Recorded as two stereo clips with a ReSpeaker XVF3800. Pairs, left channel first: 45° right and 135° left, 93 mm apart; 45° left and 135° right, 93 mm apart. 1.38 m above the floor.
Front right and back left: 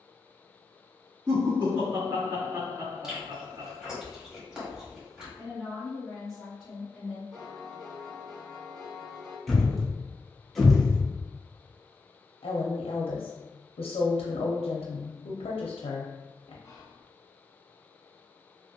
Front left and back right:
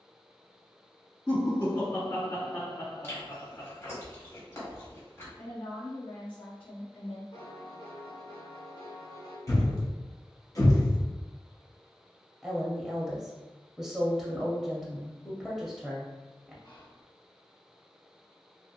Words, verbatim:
And at dawn he ransacked him, and then Ellen, the eldest, was sold to an old gentleman, who purchased her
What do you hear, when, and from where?
1.3 s laughter: 100° left, 1.9 m
3.0 s chewing: 60° left, 1.3 m
5.4 s a woman speaking: 50° left, 1.0 m
7.3 s a piano: 50° left, 1.5 m
9.5 s a thud: 40° left, 0.8 m
12.4 s a woman speaking: 50° right, 0.6 m
16.6 s whispering: 15° left, 1.2 m